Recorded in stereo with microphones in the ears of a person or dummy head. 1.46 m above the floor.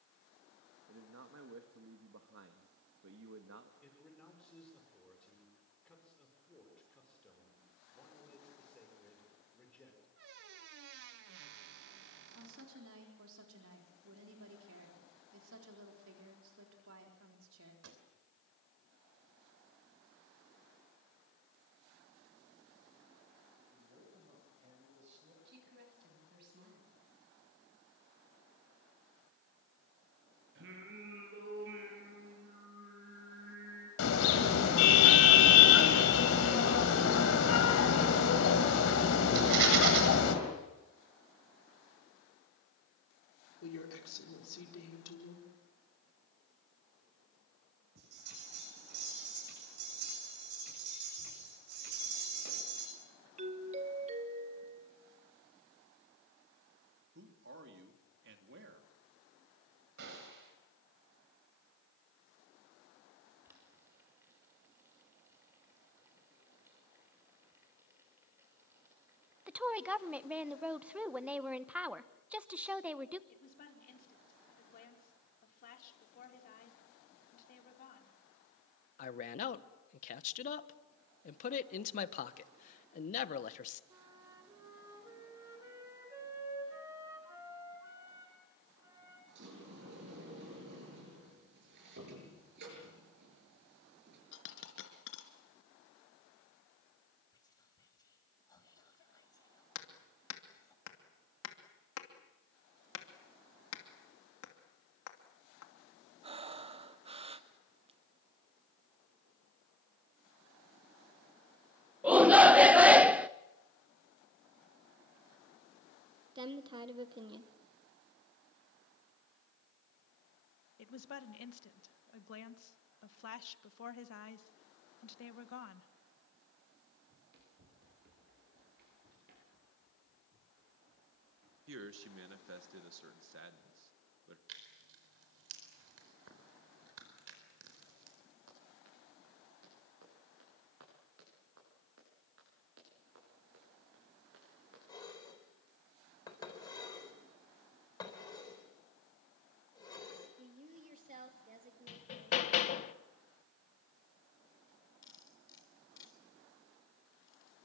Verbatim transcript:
It is not my wish to leave you behind, but you would not? It renounces authority, cuts athwart custom, violates the sacred, reject. On such a night, or such a night, would anybody care if such a little figure slipped quiet from its chair? She corrected with her smile. Will your excellency deign to look? Who are you, and where? The Tory government ran the road through when they were in power, just to show they were do- It was but an instant, a glance, a flash before his eyes, and they were gone. I ran out and catched it up and put it into my pocket and never let her see. Stem the tide of opinion. It was but an instant, a glance, a flash before his eyes, and they were gone. Here she manifested a certain sadness, but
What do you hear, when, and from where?
0.9 s a man speaking: 75° right (ahead or behind), 1.6 m
3.8 s a man speaking: 10° left (ahead or behind), 5.5 m
10.2 s a squeak: 55° right (ahead or behind), 0.9 m
12.3 s a woman speaking: 80° right, 4 m
17.8 s a pop: 70° right (ahead or behind), 3 m
23.7 s a man speaking: 35° right (ahead or behind), 9.5 m
25.4 s a woman speaking: 55° right (ahead or behind), 8.5 m
30.6 s singing: 65° right (ahead or behind), 9.5 m
34.0 s a car horn: 80° left, 5 m
39.4 s a rattle: 65° right (ahead or behind), 8 m
43.6 s a woman speaking: 85° left, 4 m
48.0 s a bell: 60° right (ahead or behind), 7.5 m
53.4 s a doorbell: 40° right (ahead or behind), 1.6 m
57.1 s a man speaking: 65° right (ahead or behind), 3 m
60.0 s a gunshot: 65° right (ahead or behind), 5.5 m
63.5 s boiling: 10° right (ahead or behind), 6 m
69.5 s a woman speaking: 10° right (ahead or behind), 0.7 m
73.3 s a woman speaking: 50° left (ahead or behind), 5 m
79.0 s a man speaking: 45° left (ahead or behind), 1.4 m
83.9 s a flute: 20° right (ahead or behind), 3.5 m
89.3 s a sliding door: 65° right (ahead or behind), 7 m
94.3 s a dropped coin: 65° left (ahead or behind), 3 m
97.3 s whispering: 15° left (ahead or behind), 3 m
99.8 s hammering: 80° left, 2.5 m
106.2 s breathing: 35° right (ahead or behind), 0.7 m
112.0 s a shout: 10° right (ahead or behind), 0.5 m
116.3 s a woman speaking: 25° right (ahead or behind), 1.2 m
120.8 s a woman speaking: 75° left (ahead or behind), 1.3 m
127.1 s running footsteps: 60° right (ahead or behind), 9.5 m; by 131.6 s 45° right (ahead or behind), 10.5 m
131.7 s a man speaking: 70° right (ahead or behind), 1.7 m
134.5 s tearing paper: 75° right (ahead or behind), 4.5 m
138.5 s running footsteps: 80° right, 10 m; by 144.8 s 70° right (ahead or behind), 8 m
144.9 s dishes clattering: 15° left (ahead or behind), 3.5 m
150.4 s a woman speaking: 45° right (ahead or behind), 3 m
151.9 s hammering: 45° left (ahead or behind), 1.1 m
155.0 s cutlery clinking: 25° left (ahead or behind), 3 m